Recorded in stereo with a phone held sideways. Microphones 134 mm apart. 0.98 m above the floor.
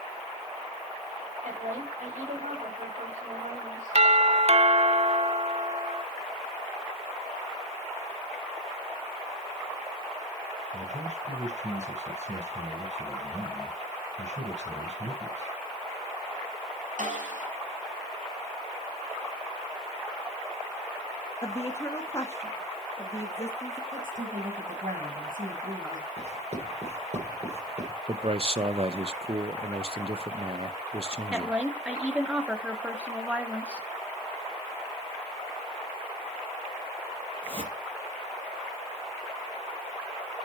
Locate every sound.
1.4 s a woman speaking: 75° right (ahead or behind), 4.5 m
4.0 s a doorbell: 55° right (ahead or behind), 0.9 m
10.7 s a man speaking: 60° right (ahead or behind), 5 m
17.0 s a snare drum: 75° right (ahead or behind), 6.5 m
21.4 s a woman speaking: 20° left (ahead or behind), 2.0 m
23.9 s a woman speaking: 80° right, 6 m
26.2 s writing: 55° right (ahead or behind), 5 m
28.1 s a man speaking: 45° right (ahead or behind), 0.9 m
31.3 s a woman speaking: 10° right (ahead or behind), 2 m
37.4 s a whoosh: 40° right (ahead or behind), 4.5 m